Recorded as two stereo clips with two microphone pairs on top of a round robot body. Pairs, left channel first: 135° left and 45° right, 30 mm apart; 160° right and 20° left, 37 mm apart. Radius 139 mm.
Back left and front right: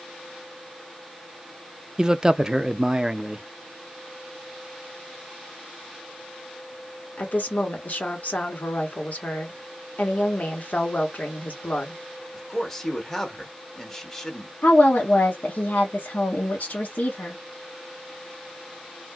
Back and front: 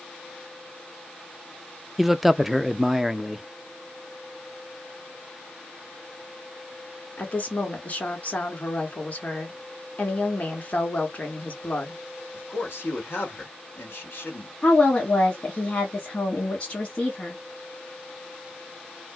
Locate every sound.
2.0 s a man speaking: 5° left, 0.5 m
7.2 s a woman speaking: 145° left, 1.6 m
12.3 s a man speaking: 155° right, 1.5 m
14.6 s a woman speaking: 140° left, 1.2 m